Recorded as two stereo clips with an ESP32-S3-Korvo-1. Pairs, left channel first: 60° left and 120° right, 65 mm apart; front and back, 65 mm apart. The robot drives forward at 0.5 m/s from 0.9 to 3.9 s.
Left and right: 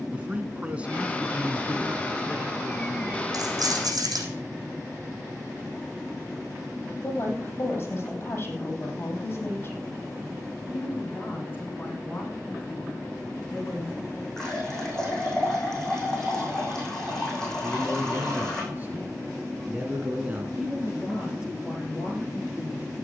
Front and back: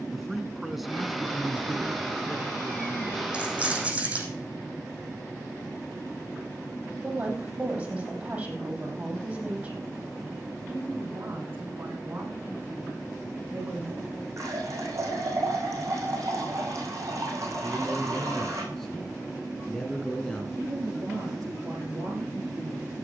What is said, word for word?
The free press Life Force has a passion over all its nature. Even God is quite wild. There were never go down. Even the gods acquired water.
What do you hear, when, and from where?
0.1 s a man speaking: 95° right, 1.0 m; by 3.2 s 160° right, 1.6 m
3.3 s keys jangling: 110° right, 5 m
7.0 s a woman speaking: 115° left, 5.5 m
10.7 s a woman speaking: 120° left, 8.5 m
14.4 s a running tap: 140° left, 5.5 m
17.6 s a man speaking: 80° right, 1.9 m
20.6 s a woman speaking: 165° left, 3 m